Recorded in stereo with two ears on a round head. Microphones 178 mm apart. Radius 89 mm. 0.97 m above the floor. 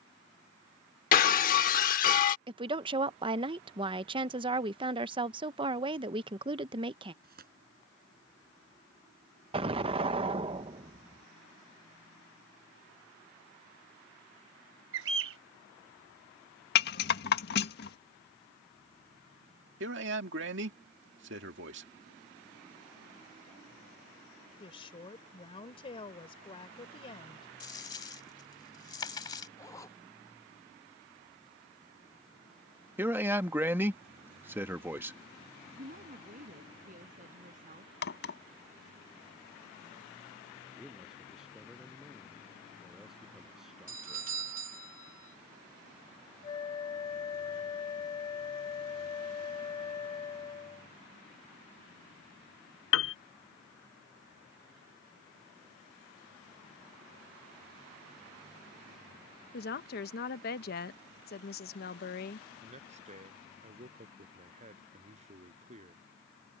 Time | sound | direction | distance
1.1 | breaking glass | 45° left (ahead or behind) | ?
2.5 | a woman speaking | 25° right (ahead or behind) | ?
7.2 | tearing paper | 50° right (ahead or behind) | ?
9.5 | an explosion | 25° right (ahead or behind) | ?
14.9 | a bird | 70° right (ahead or behind) | ?
16.8 | a rattle | 55° left (ahead or behind) | ?
19.8 | a man speaking | 65° right (ahead or behind) | ?
24.6 | a woman speaking | 30° left (ahead or behind) | ?
27.6 | a dropped coin | 20° left (ahead or behind) | ?
29.6 | a zipper | 15° left (ahead or behind) | ?
33.0 | a man speaking | 10° right (ahead or behind) | ?
35.8 | a woman speaking | 40° right (ahead or behind) | ?
38.0 | a crack | 55° left (ahead or behind) | ?
40.7 | a man speaking | 5° right (ahead or behind) | ?
43.9 | a doorbell | 45° right (ahead or behind) | ?
46.4 | a flute | 25° left (ahead or behind) | ?
52.9 | a piano | 80° left | ?
59.5 | a woman speaking | 50° left (ahead or behind) | ?
62.6 | a man speaking | 35° right (ahead or behind) | ?